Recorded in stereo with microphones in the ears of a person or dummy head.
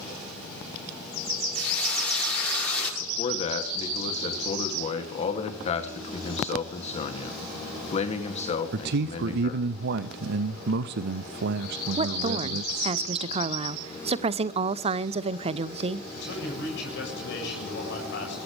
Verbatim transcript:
Before that, Nicholas had told his wife all that had passed between himself and Sonia, blaming himself. Her teeth were even and white, and most of them flashed when her red lips. Asked Mister Carlyle, suppressing all signs of incredulity. Until you reach your destination, you are my master.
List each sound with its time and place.
1.6 s frying: 20° left (ahead or behind), 8.5 m
3.0 s a man speaking: 45° left (ahead or behind), 2.5 m
8.7 s a man speaking: 60° right (ahead or behind), 0.6 m
12.0 s a woman speaking: 40° right (ahead or behind), 0.7 m
16.1 s a man speaking: 70° left (ahead or behind), 7.5 m